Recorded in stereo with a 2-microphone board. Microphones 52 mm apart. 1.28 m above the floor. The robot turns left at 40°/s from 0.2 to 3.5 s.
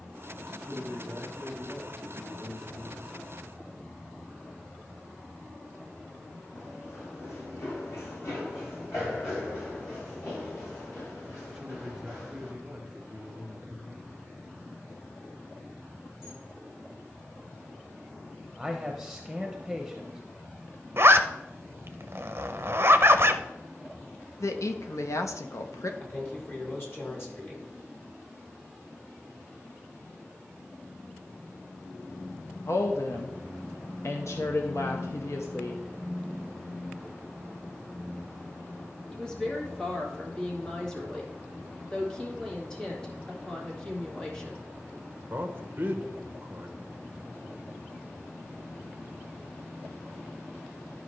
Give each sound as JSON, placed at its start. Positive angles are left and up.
{"t": 0.6, "sound": "a man speaking", "azimuth_deg": -155, "distance_m": 4.0}
{"t": 6.5, "sound": "running footsteps", "side_deg": 70, "distance_m": 3.0}
{"t": 11.5, "sound": "a man speaking", "side_deg": -15, "distance_m": 1.4}
{"t": 16.2, "sound": "a camera shutter", "side_deg": 60, "distance_m": 2.0}
{"t": 18.6, "sound": "a man speaking", "side_deg": -5, "distance_m": 0.7}
{"t": 21.0, "sound": "a zipper", "side_deg": -50, "distance_m": 0.6}
{"t": 24.4, "sound": "a woman speaking", "side_deg": 80, "distance_m": 0.9}
{"t": 26.0, "sound": "a man speaking", "side_deg": 45, "distance_m": 3.0}
{"t": 32.7, "sound": "a woman speaking", "side_deg": 65, "distance_m": 0.8}
{"t": 39.1, "sound": "a woman speaking", "side_deg": 15, "distance_m": 2.0}
{"t": 45.3, "sound": "a man speaking", "side_deg": -40, "distance_m": 1.1}